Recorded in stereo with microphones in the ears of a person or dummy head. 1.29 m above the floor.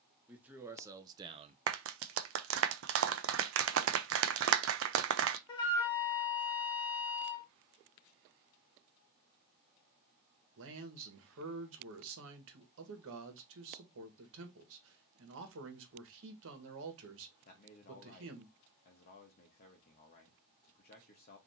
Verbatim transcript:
We threw ourselves down. Lands and herds were assigned to other gods to support their temples, and offerings were heaped on their altars. That made it but all to right, him, as it always makes everything all right. To project yourself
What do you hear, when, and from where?
0.3 s a man speaking: 10° right (ahead or behind), 1.2 m; by 1.6 s 35° right (ahead or behind), 0.6 m
1.7 s a clap: 65° right (ahead or behind), 0.5 m
5.5 s a flute: 25° left (ahead or behind), 0.6 m
10.6 s a man speaking: 75° right (ahead or behind), 1.3 m
17.4 s a man speaking: 45° left (ahead or behind), 1.0 m